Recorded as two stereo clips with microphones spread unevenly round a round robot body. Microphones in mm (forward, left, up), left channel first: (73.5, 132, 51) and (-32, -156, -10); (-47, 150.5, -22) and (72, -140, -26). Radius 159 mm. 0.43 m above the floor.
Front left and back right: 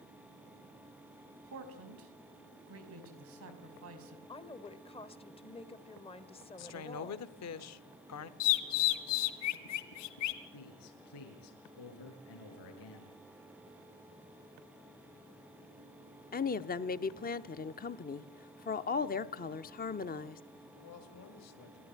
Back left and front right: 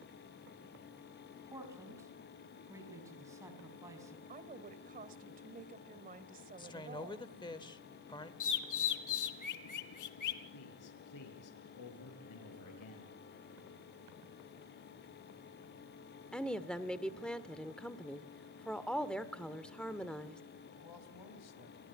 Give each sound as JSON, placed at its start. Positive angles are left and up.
{"t": 1.4, "sound": "a man speaking", "azimuth_deg": -150, "distance_m": 4.0}
{"t": 4.3, "sound": "a woman speaking", "azimuth_deg": -5, "distance_m": 1.7}
{"t": 6.6, "sound": "a woman speaking", "azimuth_deg": 40, "distance_m": 1.2}
{"t": 8.4, "sound": "a bird", "azimuth_deg": 75, "distance_m": 1.7}
{"t": 10.5, "sound": "a man speaking", "azimuth_deg": 85, "distance_m": 7.5}
{"t": 16.3, "sound": "a woman speaking", "azimuth_deg": 30, "distance_m": 0.8}
{"t": 20.8, "sound": "a man speaking", "azimuth_deg": 110, "distance_m": 3.0}